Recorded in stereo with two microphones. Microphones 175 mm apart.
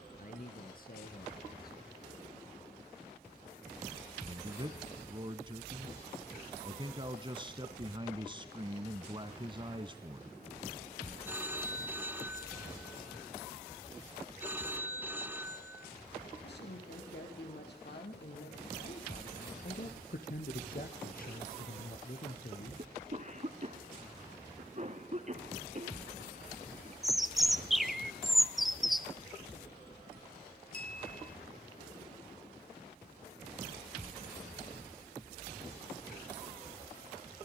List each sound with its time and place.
0.2 s a man speaking: 50° left (ahead or behind), 2.5 m; by 1.7 s 60° left (ahead or behind), 4.5 m
4.3 s a man speaking: 30° right (ahead or behind), 1.2 m
11.2 s a phone ringing: 10° right (ahead or behind), 0.8 m
16.4 s a woman speaking: 75° left (ahead or behind), 6.5 m
19.6 s a man speaking: 55° left (ahead or behind), 3 m
22.8 s a cough: 45° right (ahead or behind), 1.4 m
27.0 s a bird: centre (ahead or behind), 0.9 m
30.7 s a clink: 5° left (ahead or behind), 1.0 m